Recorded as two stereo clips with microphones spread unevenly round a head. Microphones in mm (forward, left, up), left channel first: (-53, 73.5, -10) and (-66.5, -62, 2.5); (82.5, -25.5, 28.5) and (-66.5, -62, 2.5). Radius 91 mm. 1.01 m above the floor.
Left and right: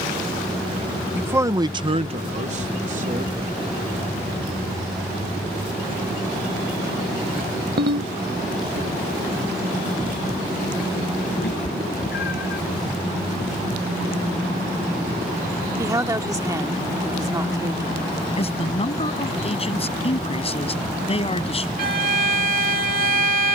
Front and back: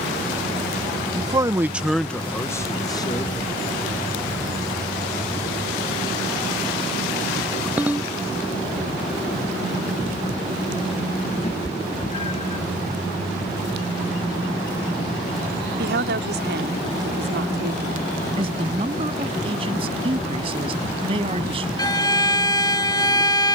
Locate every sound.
1.1 s a man speaking: 175° right; by 3.4 s 50° right
7.8 s a ringtone: 80° right
11.4 s a cat meowing: 75° left
15.8 s a woman speaking: 160° right
18.4 s a man speaking: 130° left
21.8 s a violin: 50° right